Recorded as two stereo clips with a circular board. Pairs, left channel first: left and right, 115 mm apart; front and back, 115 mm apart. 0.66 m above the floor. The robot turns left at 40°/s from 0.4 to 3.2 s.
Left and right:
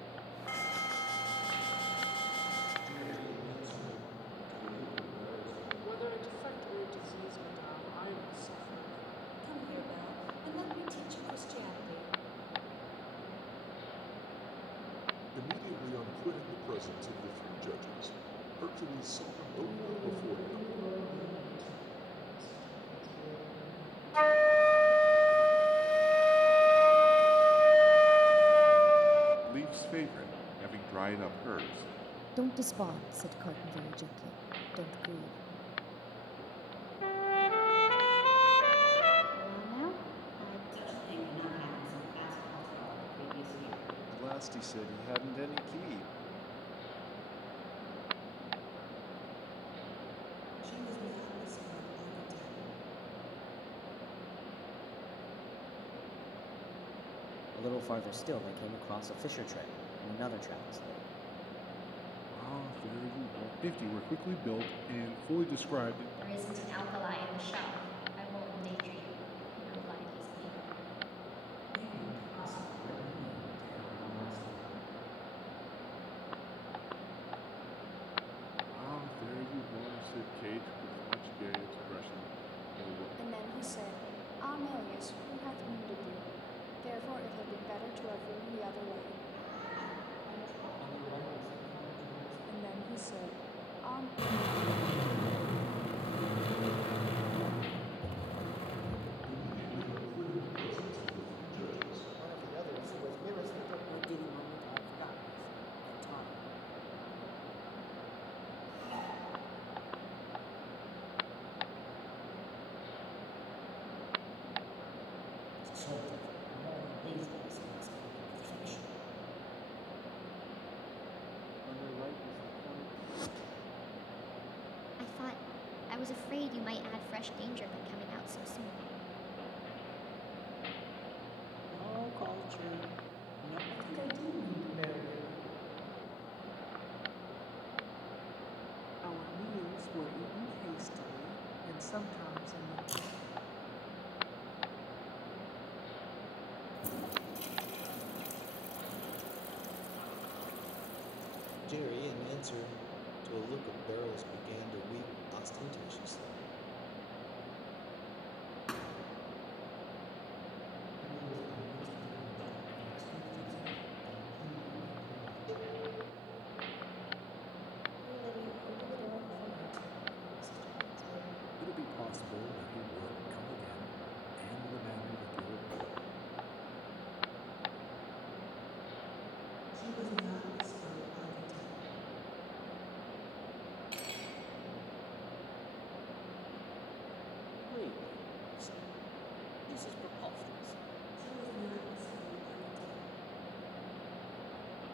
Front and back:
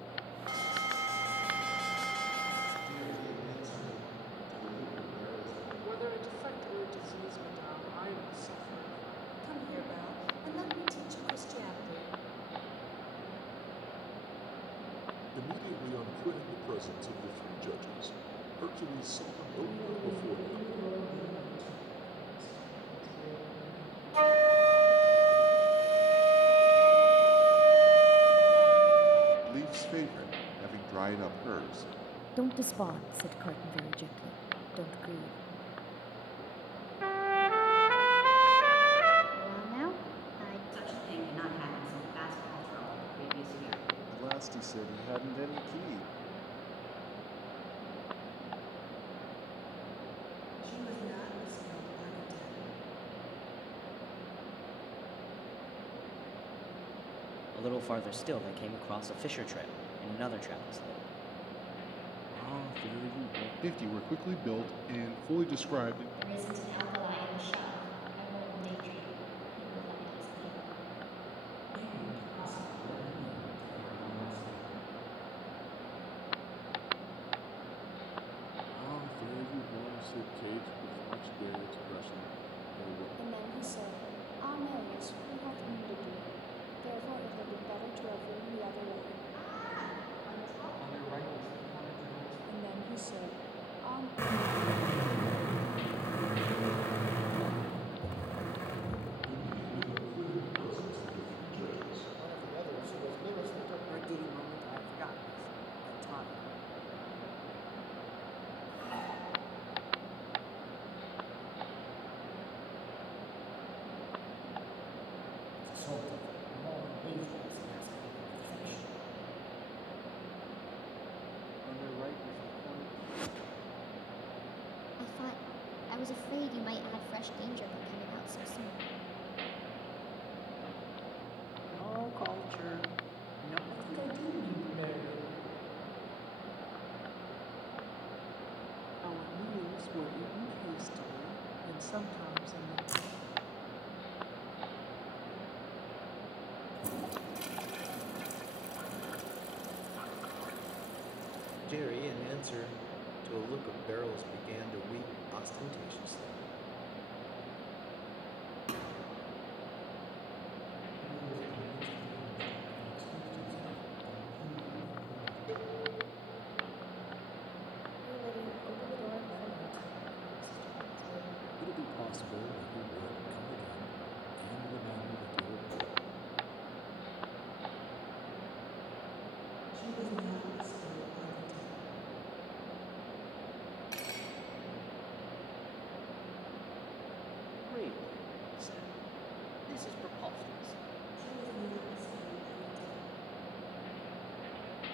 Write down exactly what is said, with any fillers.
Whether a defect or a disease, madame, I am the sufferer. Come here, Belle, and let me teach you Christianity. Immediately on quitting the presence of the three judges, Hercules saw them no more before him. Leif's favorite, having dried up hers. Don't despond, said Carton very gently. Don't grieve. Well now, I... Such a thing not having some fast control the previous year. At last he said he hadn't any key. He was not listening on the table. A little farther still, they came across a fisher trail, and another trap was laid. Ah, there you go. fifty were quickly built and fully described. Listen to Alkali in the shop. I won't believe you. You would like to speak. You would possibly let me Ah, there you go, said Kate with much gay expression. And then he said, Ah, Marius, we have wounded you. Therefore, it had been better to have ridden the other way. And then he said, um... One of the others who was nearest to the redeeming moment I forgot, Antony. I was afraid you might add fresh danger by coming out so soon. No culture. No, I think I do need to marry him. Our meals were eaten hastily, and sometimes in the Jerry, in answer to a look of barrels, began to weep ostentatiously. Would it be possible that he would come again and the manner that he would go? He was not so ardent. Wait, sir. This is preposterous.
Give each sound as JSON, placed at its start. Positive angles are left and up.
{"t": 0.5, "sound": "an alarm", "azimuth_deg": 150, "distance_m": 2.0}
{"t": 2.9, "sound": "a man speaking", "azimuth_deg": -110, "distance_m": 9.0}
{"t": 5.8, "sound": "a woman speaking", "azimuth_deg": 130, "distance_m": 1.8}
{"t": 9.4, "sound": "a woman speaking", "azimuth_deg": -125, "distance_m": 2.0}
{"t": 15.3, "sound": "a man speaking", "azimuth_deg": -140, "distance_m": 1.3}
{"t": 19.6, "sound": "a woman speaking", "azimuth_deg": -140, "distance_m": 8.0}
{"t": 24.1, "sound": "a flute", "azimuth_deg": 170, "distance_m": 0.8}
{"t": 29.5, "sound": "a man speaking", "azimuth_deg": -155, "distance_m": 1.0}
{"t": 32.4, "sound": "a woman speaking", "azimuth_deg": -65, "distance_m": 0.6}
{"t": 37.0, "sound": "a trumpet", "azimuth_deg": 105, "distance_m": 0.7}
{"t": 39.3, "sound": "a woman speaking", "azimuth_deg": 80, "distance_m": 1.5}
{"t": 40.7, "sound": "a woman speaking", "azimuth_deg": 85, "distance_m": 7.0}
{"t": 44.1, "sound": "a man speaking", "azimuth_deg": 180, "distance_m": 0.7}
{"t": 50.6, "sound": "a woman speaking", "azimuth_deg": -80, "distance_m": 4.0}
{"t": 57.5, "sound": "a man speaking", "azimuth_deg": 80, "distance_m": 0.9}
{"t": 62.3, "sound": "a man speaking", "azimuth_deg": 135, "distance_m": 0.6}
{"t": 63.6, "sound": "a man speaking", "azimuth_deg": 120, "distance_m": 0.7}
{"t": 66.2, "sound": "a woman speaking", "azimuth_deg": 175, "distance_m": 5.5}
{"t": 71.8, "sound": "a man speaking", "azimuth_deg": 150, "distance_m": 9.5}
{"t": 78.7, "sound": "a man speaking", "azimuth_deg": -20, "distance_m": 0.9}
{"t": 83.2, "sound": "a woman speaking", "azimuth_deg": 180, "distance_m": 1.7}
{"t": 89.3, "sound": "a woman speaking", "azimuth_deg": -65, "distance_m": 6.0}
{"t": 90.8, "sound": "a man speaking", "azimuth_deg": 80, "distance_m": 5.0}
{"t": 92.5, "sound": "a woman speaking", "azimuth_deg": 155, "distance_m": 1.0}
{"t": 94.2, "sound": "a drill", "azimuth_deg": 65, "distance_m": 3.0}
{"t": 99.3, "sound": "a man speaking", "azimuth_deg": 140, "distance_m": 9.0}
{"t": 102.2, "sound": "a man speaking", "azimuth_deg": -145, "distance_m": 3.0}
{"t": 103.9, "sound": "a man speaking", "azimuth_deg": 115, "distance_m": 1.2}
{"t": 108.7, "sound": "dishes clattering", "azimuth_deg": -75, "distance_m": 4.5}
{"t": 115.6, "sound": "a man speaking", "azimuth_deg": -105, "distance_m": 3.5}
{"t": 121.7, "sound": "a man speaking", "azimuth_deg": -120, "distance_m": 1.2}
{"t": 123.0, "sound": "a whoosh", "azimuth_deg": 70, "distance_m": 0.7}
{"t": 125.0, "sound": "a woman speaking", "azimuth_deg": 10, "distance_m": 1.1}
{"t": 131.7, "sound": "a woman speaking", "azimuth_deg": -75, "distance_m": 1.3}
{"t": 133.7, "sound": "a woman speaking", "azimuth_deg": -140, "distance_m": 3.5}
{"t": 139.0, "sound": "a woman speaking", "azimuth_deg": 150, "distance_m": 1.2}
{"t": 142.9, "sound": "a crack", "azimuth_deg": 65, "distance_m": 2.0}
{"t": 146.8, "sound": "a toilet flushing", "azimuth_deg": 95, "distance_m": 1.6}
{"t": 151.7, "sound": "a man speaking", "azimuth_deg": 105, "distance_m": 1.5}
{"t": 158.7, "sound": "a thud", "azimuth_deg": 175, "distance_m": 2.5}
{"t": 161.0, "sound": "a man speaking", "azimuth_deg": -150, "distance_m": 5.5}
{"t": 165.5, "sound": "a cowbell", "azimuth_deg": -105, "distance_m": 2.0}
{"t": 168.0, "sound": "a woman speaking", "azimuth_deg": -105, "distance_m": 2.0}
{"t": 171.6, "sound": "a man speaking", "azimuth_deg": 25, "distance_m": 1.6}
{"t": 175.7, "sound": "a whoosh", "azimuth_deg": -15, "distance_m": 3.0}
{"t": 179.7, "sound": "a woman speaking", "azimuth_deg": -150, "distance_m": 4.5}
{"t": 183.9, "sound": "cutlery clinking", "azimuth_deg": -55, "distance_m": 3.0}
{"t": 187.5, "sound": "a man speaking", "azimuth_deg": 100, "distance_m": 1.1}
{"t": 191.2, "sound": "a woman speaking", "azimuth_deg": -155, "distance_m": 7.5}